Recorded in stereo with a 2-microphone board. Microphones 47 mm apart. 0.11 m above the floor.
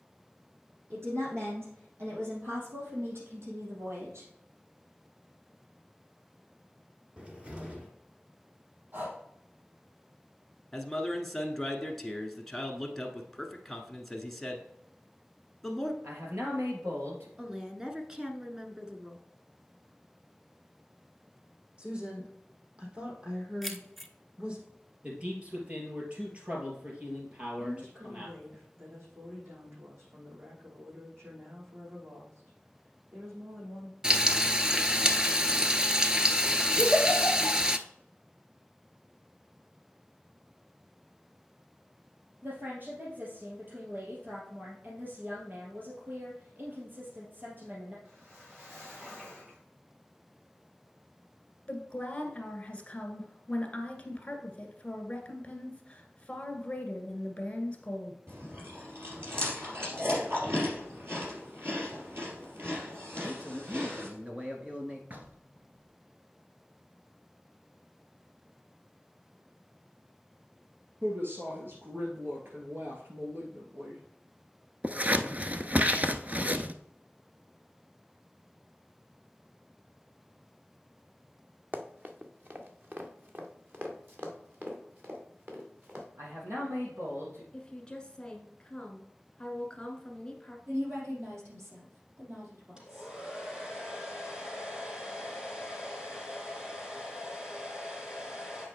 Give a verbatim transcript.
It did not mend, and it was impossible for me to continue the voyage. As mother and son dried their tears, the child looked up with perfect confidence as he said, "The Lord I have now made bold. Only I never can remember the rule." Susan, I thought I heard was... The deeps within were too troubled for healing power to come out. That has floated down to us from the wreck of a literature now forever lost. There is more than one... The friendship existing between Lady Throckmorton and this young man was a queer, inconsistent sentiment. The glad hour has come when I can part with it for a recompense far greater than the baron's gold. In the way of ill nature. Hugus saw his grim look and laughed malignantly. I have now made bold to... If you just say, "Come," I will come from any part. Then he recognized himself, but nodded twice.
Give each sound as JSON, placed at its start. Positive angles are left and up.
{"t": 0.9, "sound": "a woman speaking", "side_deg": -70, "distance_m": 4.5}
{"t": 7.2, "sound": "a cupboard door", "side_deg": -25, "distance_m": 1.7}
{"t": 8.9, "sound": "breathing", "side_deg": -45, "distance_m": 3.0}
{"t": 10.7, "sound": "a man speaking", "side_deg": 5, "distance_m": 1.3}
{"t": 16.0, "sound": "a man speaking", "side_deg": -55, "distance_m": 3.0}
{"t": 17.4, "sound": "a woman speaking", "side_deg": -15, "distance_m": 1.1}
{"t": 21.8, "sound": "a woman speaking", "side_deg": -25, "distance_m": 3.5}
{"t": 23.6, "sound": "keys jangling", "side_deg": -5, "distance_m": 0.9}
{"t": 25.0, "sound": "a man speaking", "side_deg": -25, "distance_m": 3.0}
{"t": 27.6, "sound": "a woman speaking", "side_deg": -65, "distance_m": 5.0}
{"t": 34.0, "sound": "frying", "side_deg": -20, "distance_m": 0.5}
{"t": 36.8, "sound": "a giggle", "side_deg": -25, "distance_m": 3.0}
{"t": 42.4, "sound": "a woman speaking", "side_deg": -45, "distance_m": 2.5}
{"t": 48.0, "sound": "a whoosh", "side_deg": -60, "distance_m": 5.0}
{"t": 51.7, "sound": "a woman speaking", "side_deg": 25, "distance_m": 1.7}
{"t": 58.3, "sound": "chewing", "side_deg": -60, "distance_m": 3.0}
{"t": 63.2, "sound": "a man speaking", "side_deg": -25, "distance_m": 1.2}
{"t": 65.1, "sound": "knocking", "side_deg": -40, "distance_m": 1.6}
{"t": 71.0, "sound": "a woman speaking", "side_deg": -50, "distance_m": 1.7}
{"t": 74.8, "sound": "scissors", "side_deg": -35, "distance_m": 0.6}
{"t": 81.7, "sound": "running footsteps", "side_deg": -40, "distance_m": 1.1}
{"t": 86.2, "sound": "a man speaking", "side_deg": -70, "distance_m": 3.5}
{"t": 87.5, "sound": "a woman speaking", "side_deg": 20, "distance_m": 1.6}
{"t": 90.7, "sound": "a woman speaking", "side_deg": -65, "distance_m": 4.5}
{"t": 92.8, "sound": "a hair dryer", "side_deg": -20, "distance_m": 4.0}